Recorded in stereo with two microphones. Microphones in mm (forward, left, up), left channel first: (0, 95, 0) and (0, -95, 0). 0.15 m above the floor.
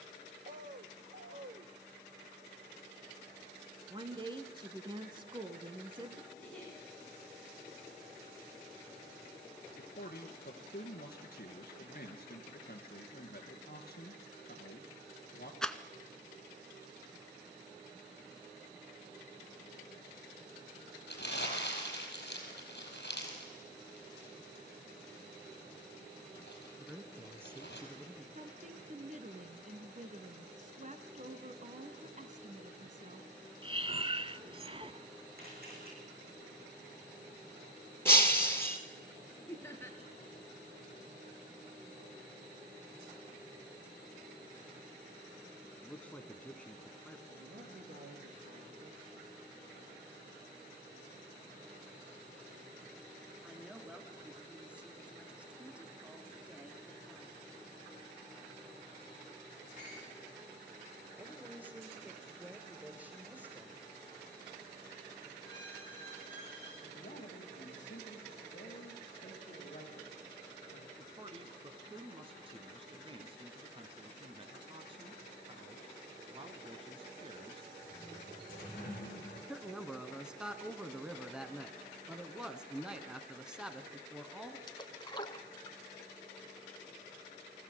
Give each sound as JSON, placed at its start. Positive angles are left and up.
{"t": 0.5, "sound": "a bird", "side_deg": -45, "distance_m": 0.6}
{"t": 3.9, "sound": "a woman speaking", "side_deg": -25, "distance_m": 1.4}
{"t": 6.3, "sound": "a giggle", "side_deg": 5, "distance_m": 10.0}
{"t": 9.8, "sound": "a man speaking", "side_deg": 55, "distance_m": 1.9}
{"t": 15.6, "sound": "a rattle", "side_deg": 5, "distance_m": 0.9}
{"t": 21.1, "sound": "crumpling", "side_deg": 60, "distance_m": 5.0}
{"t": 26.8, "sound": "a man speaking", "side_deg": -10, "distance_m": 1.6}
{"t": 28.4, "sound": "a woman speaking", "side_deg": -40, "distance_m": 1.3}
{"t": 33.6, "sound": "breathing", "side_deg": -30, "distance_m": 0.6}
{"t": 35.4, "sound": "a camera shutter", "side_deg": -55, "distance_m": 6.5}
{"t": 38.0, "sound": "breaking glass", "side_deg": 10, "distance_m": 1.9}
{"t": 39.5, "sound": "laughter", "side_deg": 15, "distance_m": 3.0}
{"t": 45.8, "sound": "a man speaking", "side_deg": 5, "distance_m": 1.0}
{"t": 47.3, "sound": "a man speaking", "side_deg": -75, "distance_m": 5.5}
{"t": 53.4, "sound": "a woman speaking", "side_deg": -5, "distance_m": 2.5}
{"t": 59.8, "sound": "a clink", "side_deg": 40, "distance_m": 10.0}
{"t": 61.2, "sound": "a woman speaking", "side_deg": -10, "distance_m": 2.5}
{"t": 65.4, "sound": "a squeak", "side_deg": 25, "distance_m": 6.5}
{"t": 66.8, "sound": "a man speaking", "side_deg": 40, "distance_m": 6.0}
{"t": 71.0, "sound": "a man speaking", "side_deg": -30, "distance_m": 1.8}
{"t": 77.8, "sound": "a sliding door", "side_deg": 50, "distance_m": 8.0}
{"t": 79.5, "sound": "a man speaking", "side_deg": -5, "distance_m": 1.4}
{"t": 84.7, "sound": "a splash", "side_deg": 25, "distance_m": 1.0}